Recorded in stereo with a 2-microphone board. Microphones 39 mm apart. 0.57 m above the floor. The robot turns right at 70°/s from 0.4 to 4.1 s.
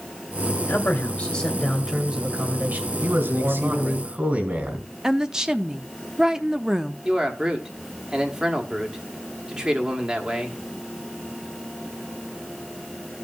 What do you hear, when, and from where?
0.7 s a man speaking: 85° left, 1.9 m; by 4.0 s 40° right, 1.9 m
3.0 s a man speaking: 120° right, 3 m; by 4.9 s 45° right, 3 m
5.0 s a woman speaking: 15° right (ahead or behind), 0.6 m
7.0 s a man speaking: 25° right (ahead or behind), 1.3 m